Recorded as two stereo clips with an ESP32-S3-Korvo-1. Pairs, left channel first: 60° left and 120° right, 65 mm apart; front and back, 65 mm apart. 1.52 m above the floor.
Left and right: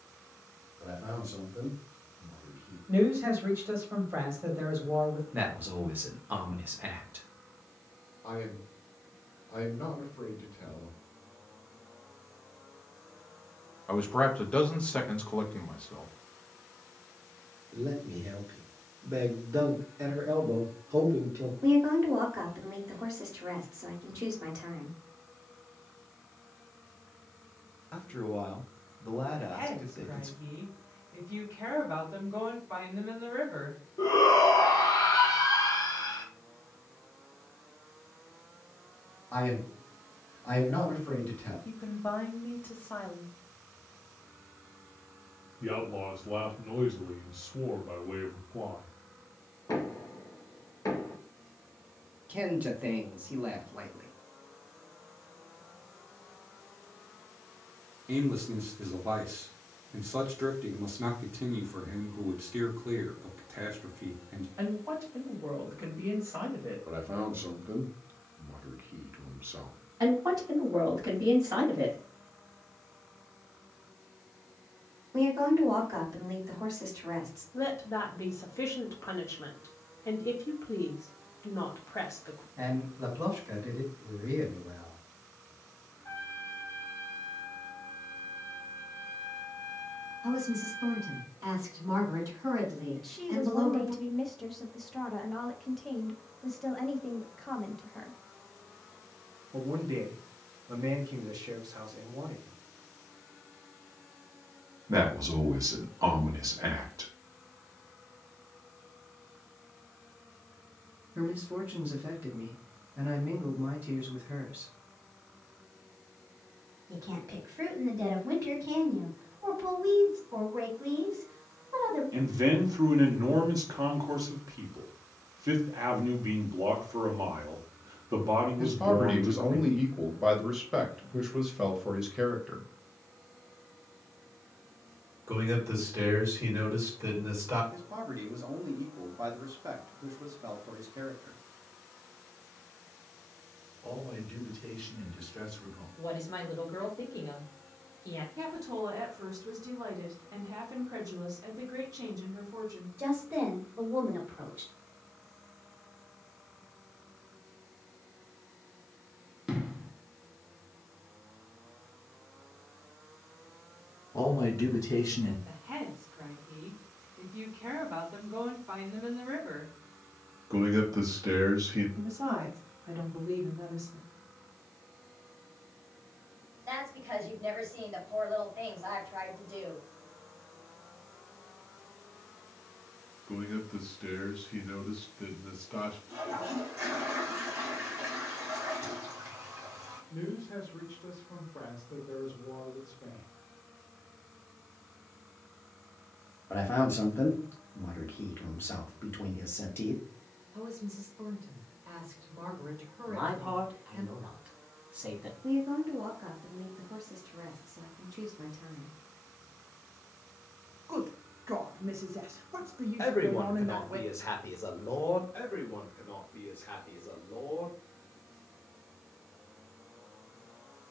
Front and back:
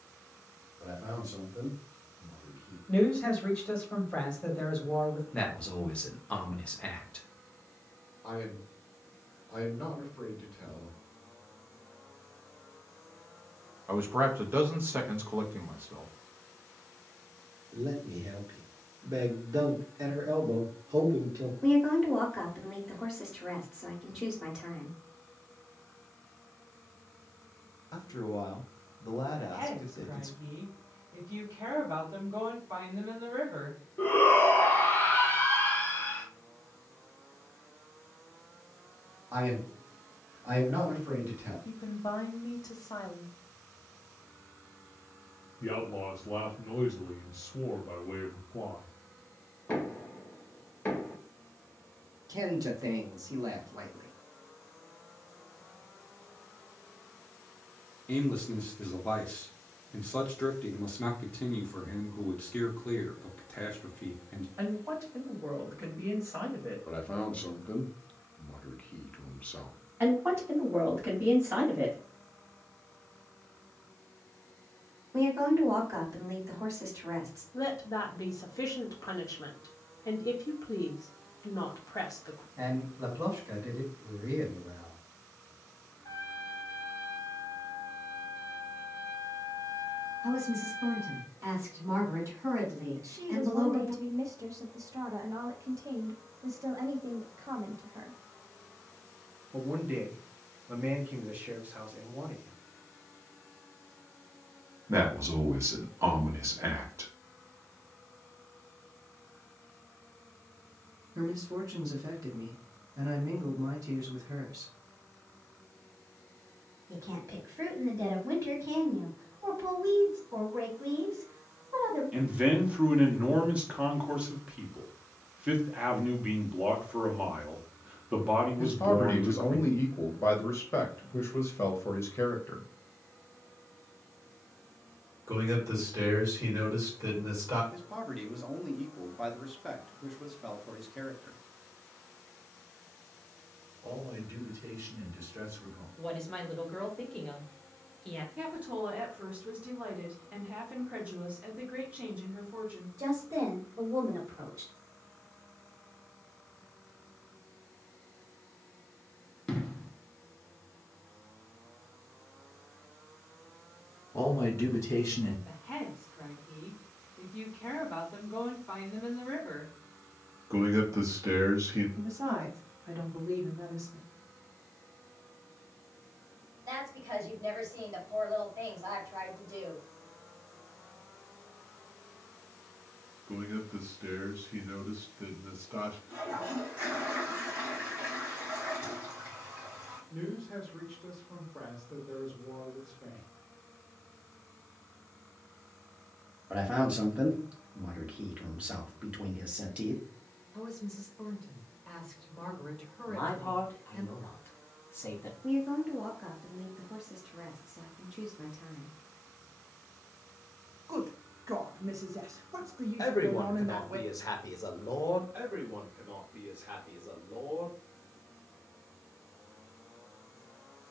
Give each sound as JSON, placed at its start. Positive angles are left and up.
{"t": 0.8, "sound": "a man speaking", "azimuth_deg": -155, "distance_m": 1.3}
{"t": 2.9, "sound": "a man speaking", "azimuth_deg": -75, "distance_m": 1.0}
{"t": 5.3, "sound": "a man speaking", "azimuth_deg": -70, "distance_m": 0.7}
{"t": 8.2, "sound": "a man speaking", "azimuth_deg": 85, "distance_m": 0.9}
{"t": 13.9, "sound": "a man speaking", "azimuth_deg": 130, "distance_m": 0.5}
{"t": 17.7, "sound": "a man speaking", "azimuth_deg": -160, "distance_m": 1.1}
{"t": 21.6, "sound": "a woman speaking", "azimuth_deg": -100, "distance_m": 1.0}
{"t": 27.9, "sound": "a man speaking", "azimuth_deg": -10, "distance_m": 0.6}
{"t": 29.3, "sound": "a woman speaking", "azimuth_deg": -165, "distance_m": 1.2}
{"t": 34.0, "sound": "a shout", "azimuth_deg": 55, "distance_m": 0.6}
{"t": 39.3, "sound": "a man speaking", "azimuth_deg": 120, "distance_m": 1.3}
{"t": 41.6, "sound": "a woman speaking", "azimuth_deg": 0, "distance_m": 0.6}
{"t": 45.6, "sound": "a man speaking", "azimuth_deg": -35, "distance_m": 0.7}
{"t": 49.7, "sound": "knocking", "azimuth_deg": 60, "distance_m": 1.0}
{"t": 52.3, "sound": "a man speaking", "azimuth_deg": 175, "distance_m": 0.8}
{"t": 58.1, "sound": "a man speaking", "azimuth_deg": -70, "distance_m": 0.5}
{"t": 64.6, "sound": "a woman speaking", "azimuth_deg": -155, "distance_m": 1.5}
{"t": 66.9, "sound": "a man speaking", "azimuth_deg": -70, "distance_m": 0.5}
{"t": 70.0, "sound": "a woman speaking", "azimuth_deg": -130, "distance_m": 1.2}
{"t": 75.1, "sound": "a woman speaking", "azimuth_deg": -145, "distance_m": 1.2}
{"t": 77.5, "sound": "a woman speaking", "azimuth_deg": 20, "distance_m": 0.7}
{"t": 82.6, "sound": "a man speaking", "azimuth_deg": -150, "distance_m": 1.6}
{"t": 86.0, "sound": "a trumpet", "azimuth_deg": 15, "distance_m": 0.7}
{"t": 90.2, "sound": "a woman speaking", "azimuth_deg": -140, "distance_m": 1.4}
{"t": 92.9, "sound": "a woman speaking", "azimuth_deg": 150, "distance_m": 0.5}
{"t": 99.5, "sound": "a man speaking", "azimuth_deg": -115, "distance_m": 0.7}
{"t": 104.9, "sound": "a man speaking", "azimuth_deg": -140, "distance_m": 0.8}
{"t": 111.2, "sound": "a man speaking", "azimuth_deg": 180, "distance_m": 0.8}
{"t": 116.9, "sound": "a woman speaking", "azimuth_deg": -150, "distance_m": 1.6}
{"t": 122.1, "sound": "a man speaking", "azimuth_deg": -110, "distance_m": 0.7}
{"t": 128.6, "sound": "a man speaking", "azimuth_deg": -35, "distance_m": 0.7}
{"t": 135.3, "sound": "a man speaking", "azimuth_deg": -155, "distance_m": 1.3}
{"t": 137.7, "sound": "a man speaking", "azimuth_deg": -90, "distance_m": 0.7}
{"t": 143.8, "sound": "a man speaking", "azimuth_deg": 140, "distance_m": 1.2}
{"t": 146.0, "sound": "a woman speaking", "azimuth_deg": 75, "distance_m": 0.9}
{"t": 148.4, "sound": "a woman speaking", "azimuth_deg": -115, "distance_m": 0.9}
{"t": 153.0, "sound": "a woman speaking", "azimuth_deg": -170, "distance_m": 1.1}
{"t": 159.5, "sound": "an explosion", "azimuth_deg": -55, "distance_m": 0.6}
{"t": 164.1, "sound": "a man speaking", "azimuth_deg": 35, "distance_m": 1.0}
{"t": 165.4, "sound": "a woman speaking", "azimuth_deg": -75, "distance_m": 0.8}
{"t": 170.5, "sound": "a man speaking", "azimuth_deg": -140, "distance_m": 0.7}
{"t": 172.0, "sound": "a woman speaking", "azimuth_deg": -150, "distance_m": 1.0}
{"t": 176.7, "sound": "a woman speaking", "azimuth_deg": -165, "distance_m": 1.3}
{"t": 183.3, "sound": "a man speaking", "azimuth_deg": 140, "distance_m": 0.6}
{"t": 186.1, "sound": "a toilet flushing", "azimuth_deg": -145, "distance_m": 1.7}
{"t": 190.1, "sound": "a man speaking", "azimuth_deg": 85, "distance_m": 0.8}
{"t": 196.5, "sound": "a man speaking", "azimuth_deg": 110, "distance_m": 0.8}
{"t": 200.5, "sound": "a woman speaking", "azimuth_deg": -85, "distance_m": 1.1}
{"t": 203.1, "sound": "a man speaking", "azimuth_deg": -55, "distance_m": 0.8}
{"t": 205.4, "sound": "a woman speaking", "azimuth_deg": -100, "distance_m": 0.5}
{"t": 210.9, "sound": "a woman speaking", "azimuth_deg": -160, "distance_m": 0.6}
{"t": 213.0, "sound": "a man speaking", "azimuth_deg": 20, "distance_m": 0.5}
{"t": 215.3, "sound": "a man speaking", "azimuth_deg": 120, "distance_m": 1.0}